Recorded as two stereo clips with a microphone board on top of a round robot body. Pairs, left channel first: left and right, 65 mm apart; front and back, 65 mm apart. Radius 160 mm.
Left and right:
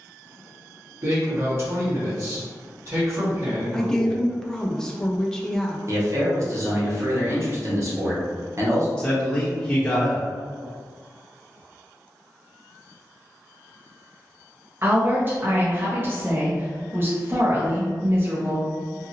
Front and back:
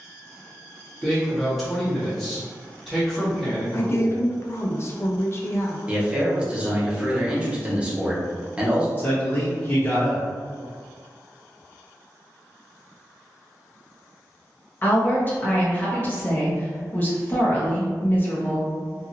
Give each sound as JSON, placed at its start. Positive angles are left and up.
{"t": 1.0, "sound": "a man speaking", "azimuth_deg": -90, "distance_m": 1.4}
{"t": 3.7, "sound": "a woman speaking", "azimuth_deg": 15, "distance_m": 0.7}
{"t": 5.9, "sound": "a man speaking", "azimuth_deg": -110, "distance_m": 1.3}
{"t": 9.0, "sound": "a man speaking", "azimuth_deg": 25, "distance_m": 1.0}
{"t": 14.8, "sound": "a woman speaking", "azimuth_deg": -50, "distance_m": 1.2}